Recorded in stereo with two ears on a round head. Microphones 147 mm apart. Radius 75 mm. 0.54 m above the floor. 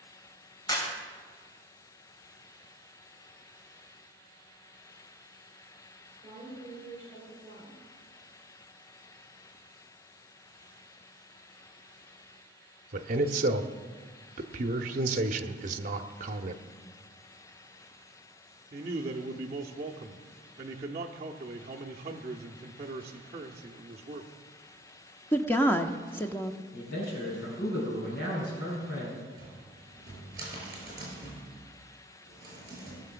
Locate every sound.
0.7 s a clap: 25° left (ahead or behind), 2.5 m
6.2 s a woman speaking: 20° right (ahead or behind), 7.5 m
12.9 s a man speaking: 50° right (ahead or behind), 0.9 m
18.7 s a man speaking: 35° right (ahead or behind), 0.9 m
25.3 s a woman speaking: 15° left (ahead or behind), 0.7 m
26.7 s a man speaking: 60° left (ahead or behind), 5 m
29.4 s a cupboard door: 20° right (ahead or behind), 6 m